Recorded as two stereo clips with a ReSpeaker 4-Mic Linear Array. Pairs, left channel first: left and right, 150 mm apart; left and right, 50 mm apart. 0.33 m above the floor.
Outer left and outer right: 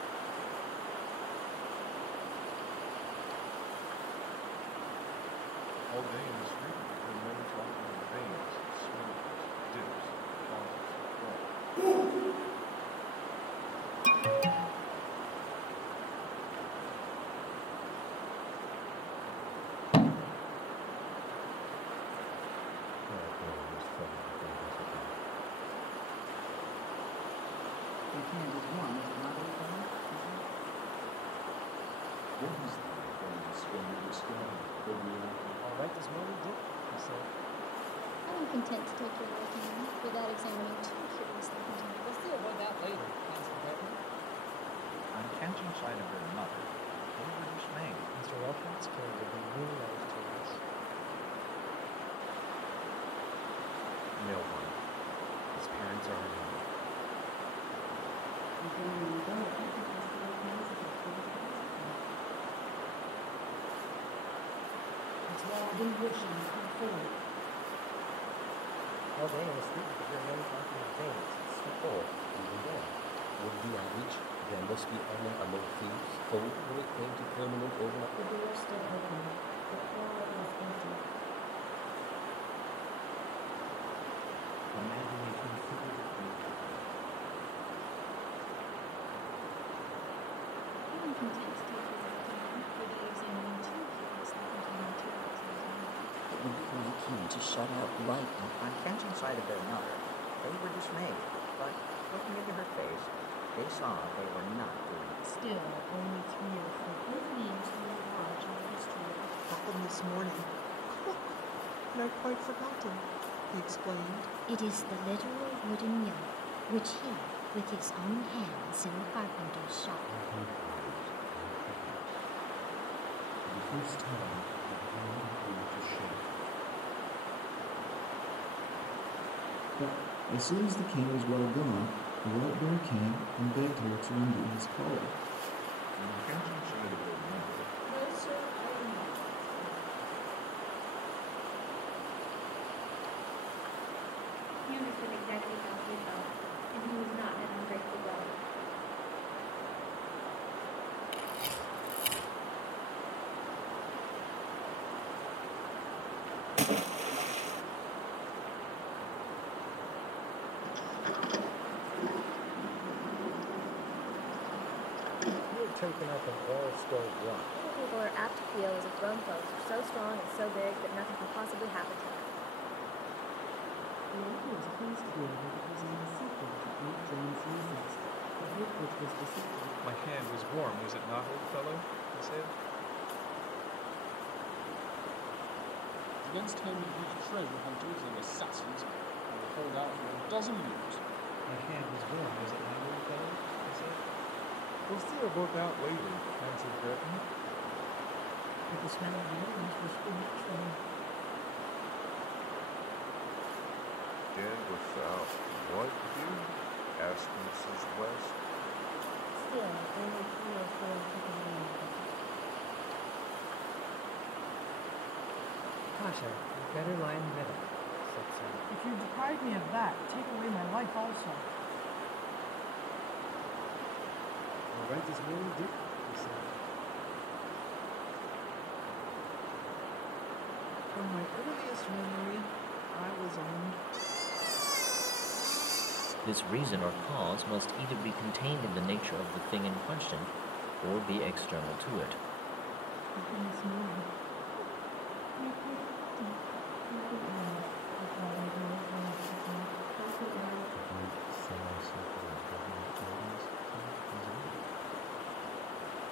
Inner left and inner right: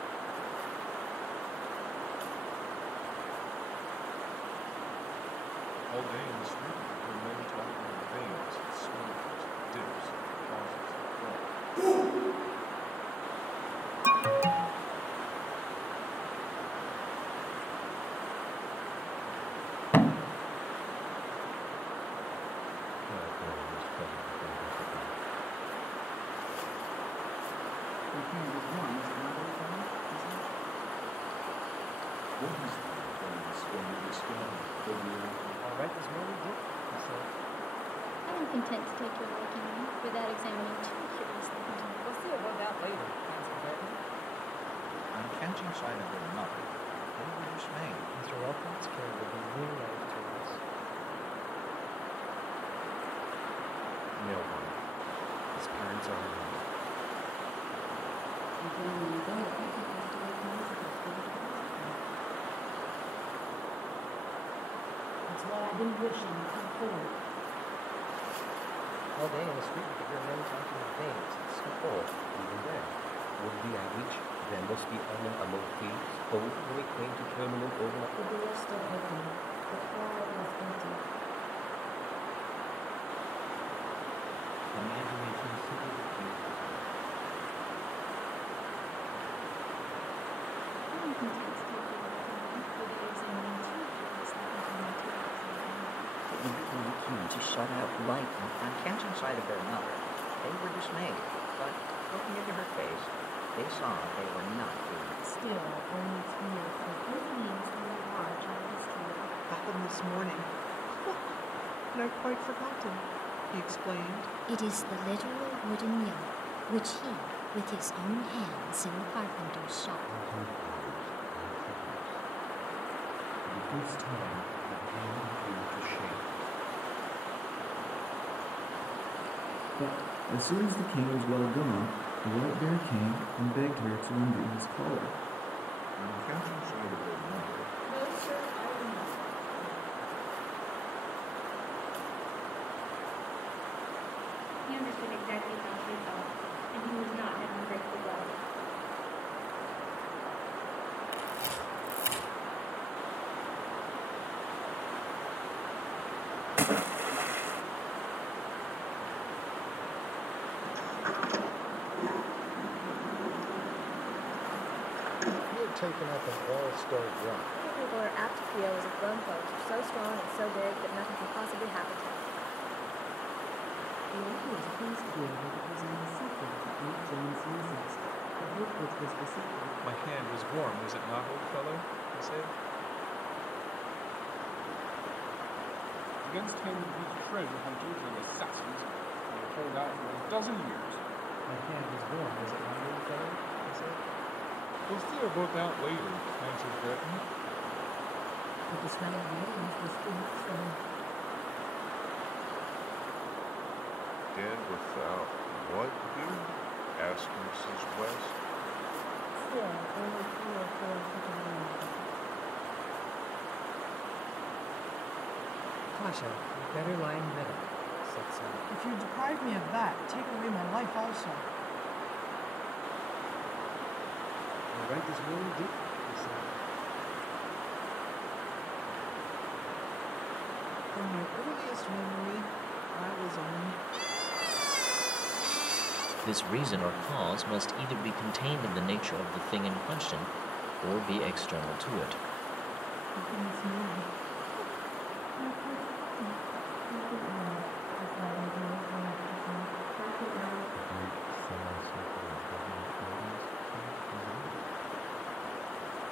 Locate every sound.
5.9 s a man speaking: 10° right (ahead or behind), 2.5 m
11.8 s a shout: 10° right (ahead or behind), 1.7 m
14.0 s an alarm: 60° right (ahead or behind), 3 m
19.9 s a thud: 40° left (ahead or behind), 1.1 m
23.1 s a man speaking: 30° right (ahead or behind), 1.0 m
28.1 s a man speaking: 10° left (ahead or behind), 2.5 m
32.4 s a man speaking: 5° right (ahead or behind), 8.5 m
35.6 s a man speaking: 30° right (ahead or behind), 0.9 m
38.3 s a woman speaking: 25° left (ahead or behind), 1.1 m
42.0 s a man speaking: 45° left (ahead or behind), 1.5 m
45.1 s a man speaking: 10° right (ahead or behind), 2 m
48.1 s a man speaking: 30° right (ahead or behind), 1.1 m
54.2 s a man speaking: 5° right (ahead or behind), 1.2 m
58.6 s a woman speaking: 20° right (ahead or behind), 8.5 m
65.3 s a woman speaking: 30° right (ahead or behind), 6.5 m
69.2 s a man speaking: 15° right (ahead or behind), 0.9 m
71.8 s a man speaking: 30° left (ahead or behind), 1.2 m
78.2 s a woman speaking: 80° right, 7.5 m
84.7 s a man speaking: 15° right (ahead or behind), 4 m
90.9 s a woman speaking: 50° right (ahead or behind), 3 m
96.3 s a woman speaking: 30° left (ahead or behind), 1.0 m
98.6 s a man speaking: 20° left (ahead or behind), 1.1 m
105.2 s a woman speaking: 55° left (ahead or behind), 1.5 m
107.1 s a woman speaking: 40° left (ahead or behind), 4 m
109.5 s a woman speaking: 25° left (ahead or behind), 1.0 m
114.5 s a woman speaking: 5° right (ahead or behind), 1.0 m
120.1 s a man speaking: 5° right (ahead or behind), 1.8 m
123.5 s a man speaking: 35° right (ahead or behind), 6 m
129.8 s a man speaking: 40° left (ahead or behind), 5 m
136.0 s a man speaking: 75° right (ahead or behind), 5.5 m
137.9 s a woman speaking: 25° left (ahead or behind), 7 m
144.7 s a woman speaking: 15° left (ahead or behind), 7.5 m
151.1 s a camera shutter: 75° right (ahead or behind), 9 m
156.6 s a splash: 50° right (ahead or behind), 0.6 m
160.7 s a sliding door: 65° right (ahead or behind), 3.5 m
165.5 s a man speaking: 15° right (ahead or behind), 0.9 m
167.5 s a woman speaking: centre (ahead or behind), 1.0 m
174.1 s a woman speaking: 60° right (ahead or behind), 4.5 m
179.8 s a man speaking: 5° left (ahead or behind), 1.0 m
186.2 s a man speaking: 40° right (ahead or behind), 2 m
191.5 s a man speaking: 75° right (ahead or behind), 7 m
194.9 s a man speaking: 20° left (ahead or behind), 0.8 m
198.7 s a woman speaking: 70° right (ahead or behind), 4 m
204.3 s a man speaking: 20° left (ahead or behind), 0.9 m
209.3 s a woman speaking: 45° right (ahead or behind), 2 m
215.9 s a man speaking: 10° left (ahead or behind), 0.9 m
218.7 s a woman speaking: 10° right (ahead or behind), 2 m
224.7 s a man speaking: 20° right (ahead or behind), 4.5 m
230.9 s a woman speaking: 5° left (ahead or behind), 1.0 m
233.9 s a squeak: 20° right (ahead or behind), 1.7 m
236.2 s a man speaking: 10° right (ahead or behind), 0.9 m
243.2 s a woman speaking: 55° right (ahead or behind), 3 m
246.9 s a woman speaking: 35° right (ahead or behind), 5 m
250.8 s a man speaking: 35° left (ahead or behind), 1.5 m